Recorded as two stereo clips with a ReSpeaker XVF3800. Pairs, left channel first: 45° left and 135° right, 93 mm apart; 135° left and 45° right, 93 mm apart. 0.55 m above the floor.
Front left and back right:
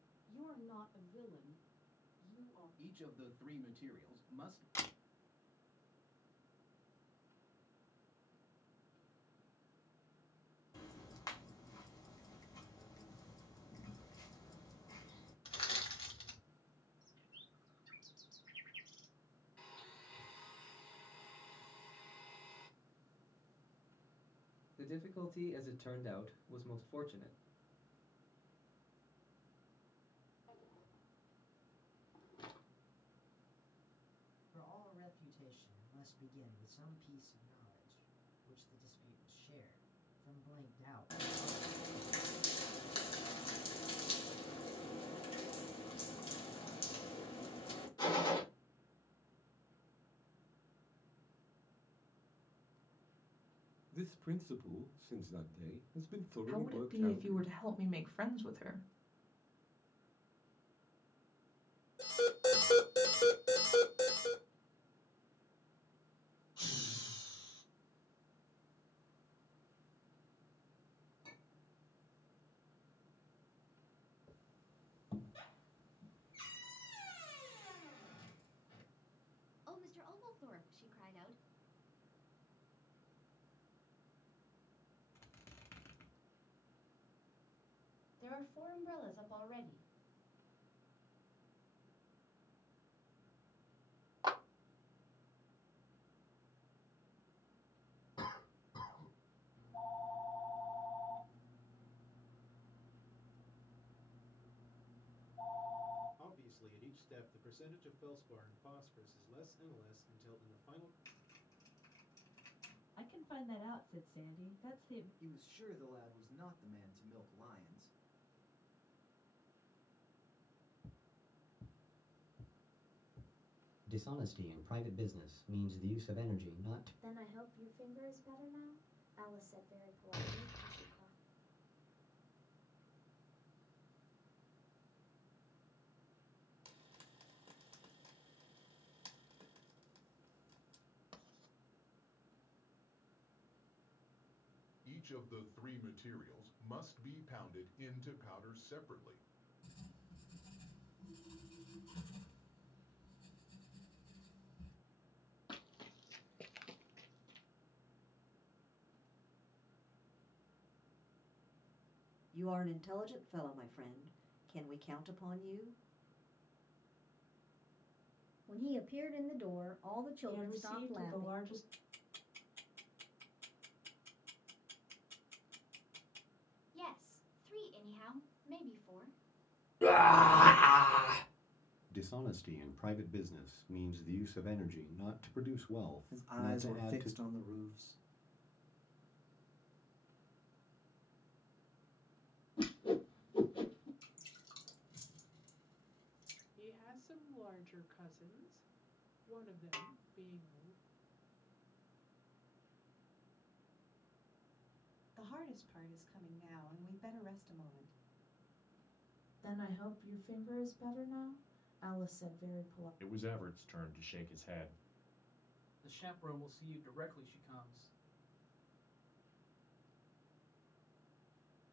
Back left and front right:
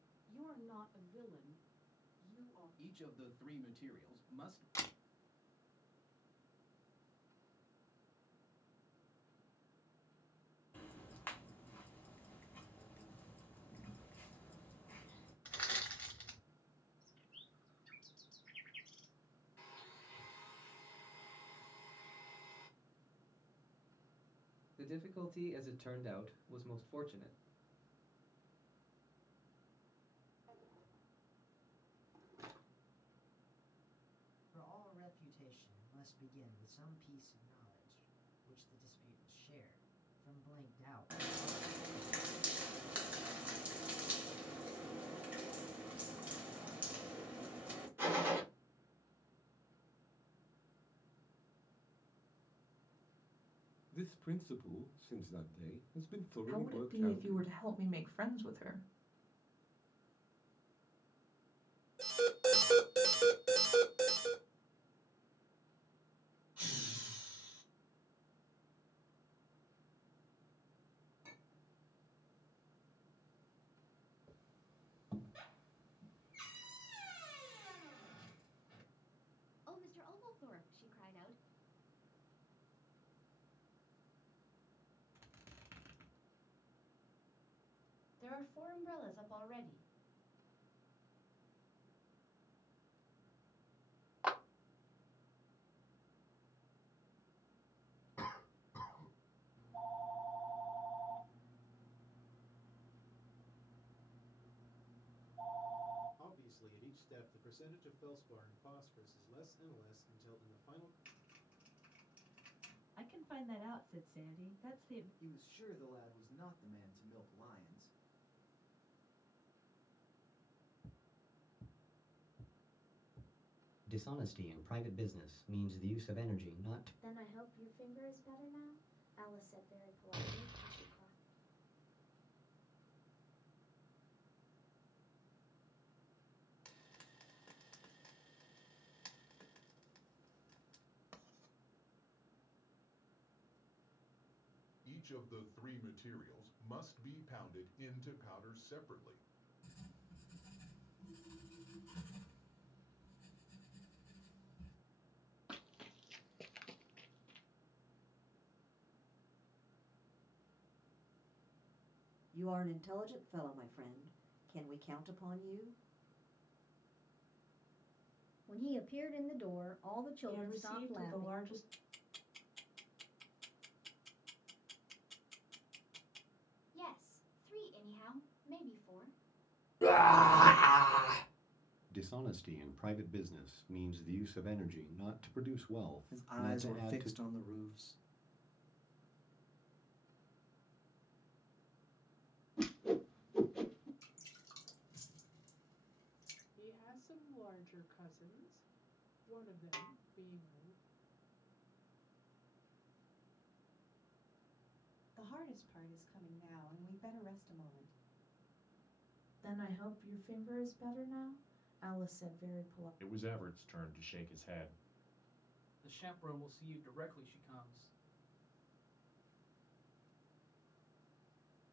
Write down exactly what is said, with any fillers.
You're not a villain. You are... Each of the three materials must... The difficulty, as it turned out, was most fortunate. For all refutation must begin with some piece of knowledge, which the dispute was shared, from blank doubt. This principle, since that day, has been thoroughly worked out. How would it be if you were to help me make friends with her? Oh, Mister Oglethorpe, she cried out. There are four umbrellas up already. Obviously, at each step, the percentage of feldspar and phosphorus is less and less until in the final... I can find that out, said Sandy. That's the... He was sure the lad was not the man to milk lions. Dishonesty in private business means the use of energy, not... Then I hope your finger is better now, Alice said very politely as she crossed. Each of the three materials must be pounded into powder separately. You are an intelligent fellow, my friend. Can we count upon you? When he appeared in the door, all the children stopped laughing. The largest... Yes, three anyhow, maybe four. Dishonesty in private business means the use of energy not to produce wealth. His eyes were fixed on the roofs. He has some larger cousins, one of them being old. The hardest part is coming now, and we'd better rest a moment. Then I hope your finger is better now, Alice said very politely. It was Everett's turn to shake his head. The chaperone will see you directly she comes.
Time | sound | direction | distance
0.3 | a woman speaking | 25° left | 1.8 m
2.8 | a man speaking | 125° right | 0.9 m
4.8 | a camera shutter | 95° left | 0.5 m
10.7 | ticking | 75° left | 0.7 m
15.4 | crushing | 65° left | 1.1 m
17.0 | a bird | 150° right | 1.0 m
19.6 | a blender | 105° left | 1.3 m
24.8 | a man speaking | 25° left | 0.7 m
30.5 | a drawer | 10° left | 0.6 m
34.5 | a man speaking | 65° left | 2 m
41.1 | dripping | 30° left | 1.0 m
48.0 | a gunshot | 15° left | 1.1 m
53.9 | a man speaking | 175° right | 0.7 m
56.5 | a woman speaking | 70° right | 1.0 m
62.0 | an alarm | 50° left | 2 m
66.6 | laughter | 25° left | 2.0 m
71.2 | a clink | 15° left | 1.5 m
74.3 | a squeak | 35° left | 1.8 m
79.7 | a woman speaking | 150° left | 0.9 m
85.2 | a squeak | straight ahead | 0.7 m
88.2 | a woman speaking | 55° left | 2 m
94.2 | a clap | 120° right | 0.7 m
98.2 | a cough | 65° left | 2 m
99.6 | a phone ringing | 40° left | 1.1 m
106.2 | a man speaking | 110° left | 0.8 m
111.0 | typing on a keyboard | 25° left | 1.6 m
113.0 | a woman speaking | 35° left | 1.9 m
115.2 | a man speaking | 170° left | 1.2 m
120.8 | footsteps | straight behind | 0.7 m
123.9 | a man speaking | 150° right | 1.2 m
127.0 | a woman speaking | 170° right | 1.4 m
130.1 | an explosion | 10° right | 0.6 m
136.7 | frying | 150° right | 0.9 m
141.1 | writing | 110° right | 0.6 m
144.8 | a man speaking | 95° left | 1.1 m
149.6 | writing | 70° left | 1.6 m
155.5 | running footsteps | 30° left | 1.0 m
162.3 | a woman speaking | 55° right | 0.7 m
168.5 | a woman speaking | 175° right | 0.7 m
170.3 | a woman speaking | 60° left | 2.0 m
171.7 | ticking | 140° right | 0.7 m
176.7 | a woman speaking | 125° left | 1.2 m
179.8 | a scream | 100° left | 0.9 m
181.9 | a man speaking | 20° left | 0.6 m
186.1 | a man speaking | 145° right | 0.7 m
192.6 | a whoosh | 50° left | 0.8 m
194.0 | dripping | 80° left | 1.2 m
196.6 | a woman speaking | 130° left | 0.8 m
199.7 | a snare drum | 165° left | 0.7 m
205.2 | a woman speaking | 135° left | 1.3 m
209.4 | a woman speaking | 10° left | 1.6 m
213.0 | a man speaking | 85° left | 0.6 m
215.8 | a man speaking | 80° left | 1.4 m